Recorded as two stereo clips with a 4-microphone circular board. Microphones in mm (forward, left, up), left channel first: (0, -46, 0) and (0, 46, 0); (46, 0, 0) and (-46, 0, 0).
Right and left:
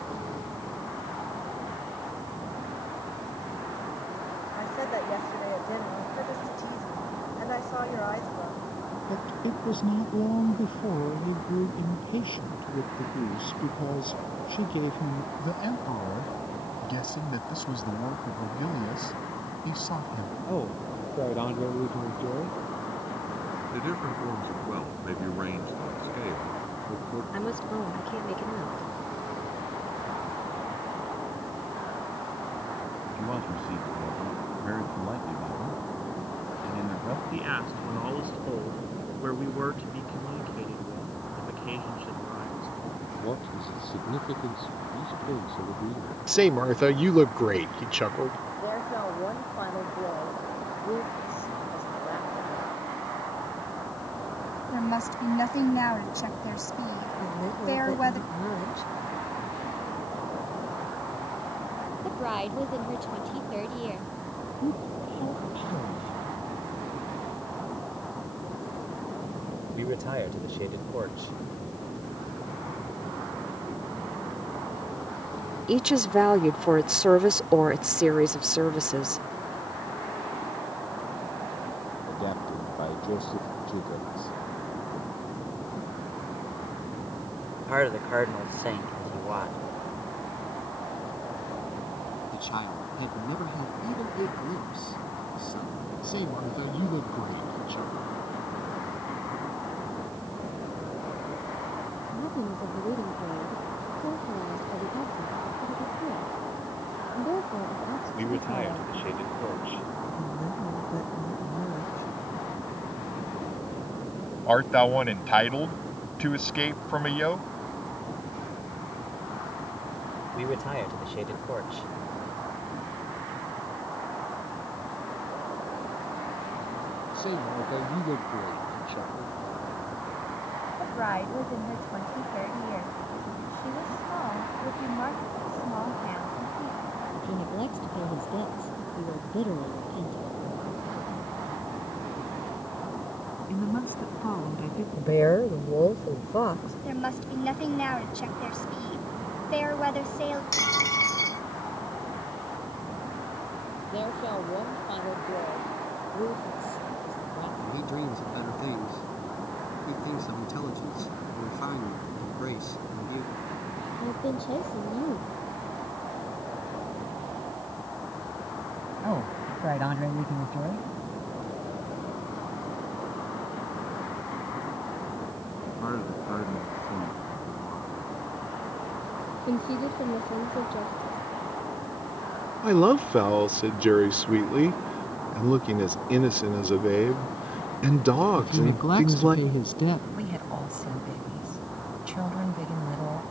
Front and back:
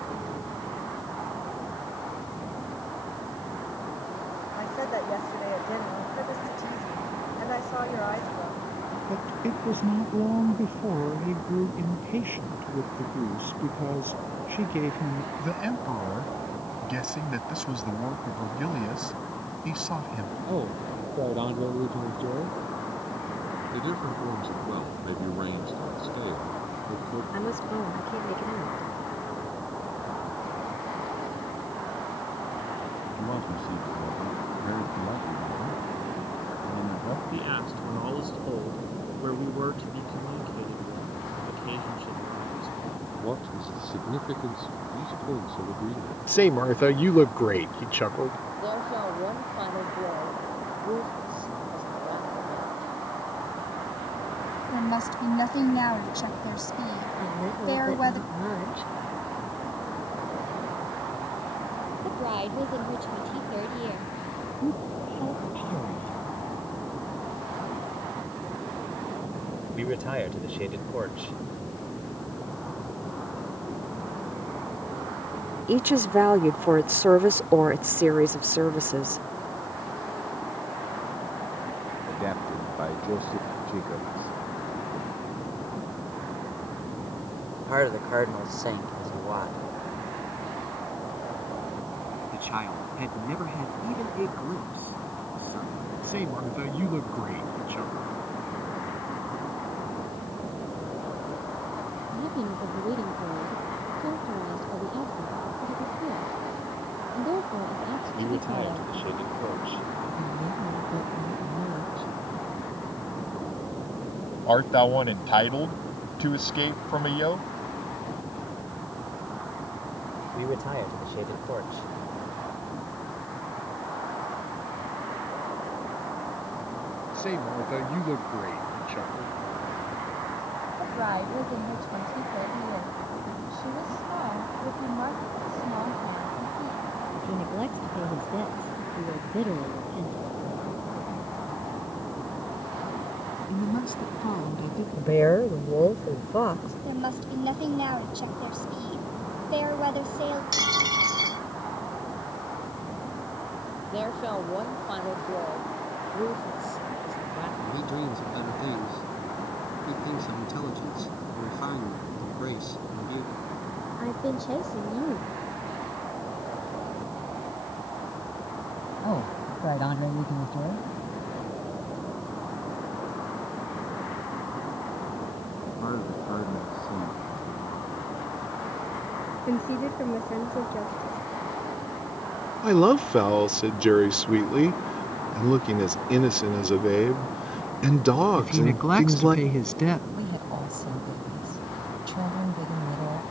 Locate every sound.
4.5 s a woman speaking: 45° right
9.1 s a woman speaking: 115° right
15.4 s a man speaking: 100° right
20.5 s a man speaking: 155° right
23.7 s a man speaking: 155° left
27.3 s a woman speaking: 25° right
33.2 s a man speaking: 15° left
37.3 s a man speaking: 165° left
43.2 s a man speaking: 100° right
46.3 s a man speaking: 20° left
48.6 s a woman speaking: 155° right
54.7 s a woman speaking: 40° right
57.2 s a woman speaking: 110° right
62.0 s a woman speaking: straight behind
64.6 s a man speaking: 70° right
69.7 s a man speaking: 110° left
75.7 s a woman speaking: 160° left
82.0 s a man speaking: 105° right
87.7 s a man speaking: 155° left
92.3 s a man speaking: 110° right
96.0 s a man speaking: 115° right
102.1 s a woman speaking: 150° right
108.2 s a man speaking: 160° right
110.1 s a woman speaking: 150° right
114.5 s a man speaking: 10° right
120.3 s a man speaking: 175° right
127.1 s a man speaking: 75° right
130.8 s a woman speaking: 150° right
137.1 s a woman speaking: 105° right
143.5 s a woman speaking: 20° right
145.0 s a woman speaking: 50° right
146.8 s a woman speaking: 165° right
150.5 s dishes clattering: 140° right
153.9 s a woman speaking: 90° right
157.6 s a man speaking: 40° right
164.0 s a woman speaking: 90° right
169.0 s a man speaking: 25° left
175.8 s a man speaking: 25° right
179.5 s a woman speaking: 65° right
182.6 s a man speaking: 125° left
188.4 s a woman speaking: 85° right
190.1 s a woman speaking: 170° left